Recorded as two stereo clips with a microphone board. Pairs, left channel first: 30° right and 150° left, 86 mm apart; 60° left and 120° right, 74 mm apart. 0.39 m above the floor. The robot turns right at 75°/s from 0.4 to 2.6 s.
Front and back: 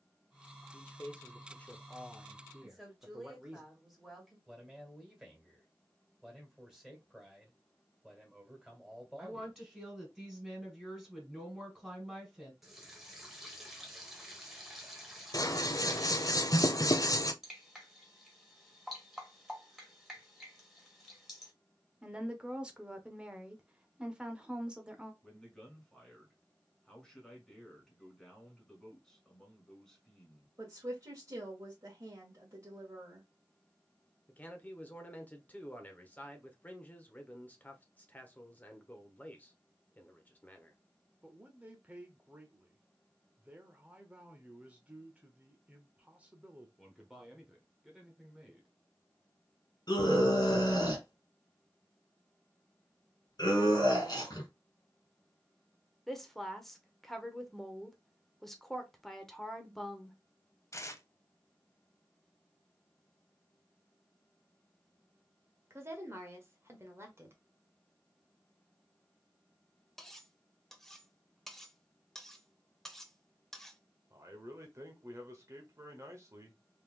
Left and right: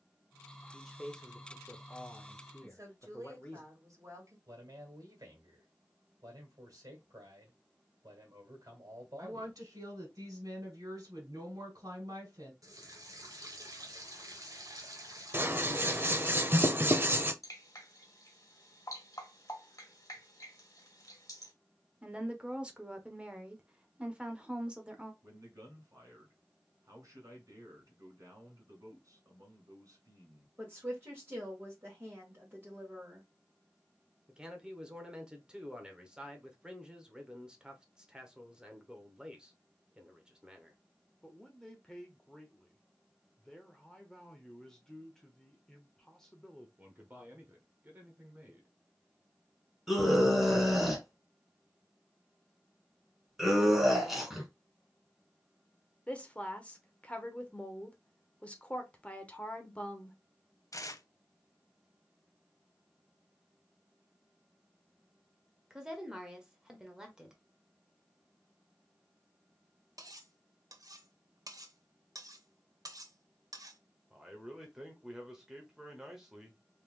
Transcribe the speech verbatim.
Each face was a picture of awe and fear. And so but Julia for what Cloud reason? was well con- Let a man leave anger. Let him forsake pride. Let him overcome all bondage. I want to feel that these men of yours would no more climb my fence. And then the girls grew up and married, and found homes of their own. When the gun fired, how should I dare to go down to the boats among those fiends? But swifter still was the hand of the deliverer. The canopy was ornamented too on every side with fringes, ribbons, tufts, tassels, and gold lace, in the richest manner. But when they paid greatly, their high value is due to the impossibility. One could buy anything, get anything made. This flask, covered with mold, was corked by a tarred bung. Cosette and Marius had been elected. I really think we have escaped very nicely.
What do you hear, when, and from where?
0.7 s a man speaking: 50° right, 0.9 m; by 3.6 s 90° left, 0.9 m
2.6 s a woman speaking: 125° right, 1.8 m
4.5 s a man speaking: 130° right, 2 m
9.2 s a woman speaking: 125° right, 2.5 m
12.6 s a running tap: 125° right, 1.2 m
15.3 s scissors: 65° right, 0.6 m
17.4 s dripping: 65° left, 1.8 m
22.0 s a woman speaking: 165° right, 0.8 m
25.2 s a man speaking: 115° right, 2 m
30.6 s a woman speaking: 170° right, 1.6 m
34.3 s a man speaking: 60° right, 0.9 m
41.2 s a man speaking: 125° left, 0.9 m
46.8 s a man speaking: 135° right, 1.0 m
49.9 s a scream: 30° right, 2.5 m
56.1 s a woman speaking: 50° left, 0.8 m
60.7 s tearing paper: 20° left, 0.6 m
65.7 s a woman speaking: 165° left, 1.3 m
70.0 s cutlery clinking: 115° right, 0.7 m
74.1 s a man speaking: 160° left, 1.1 m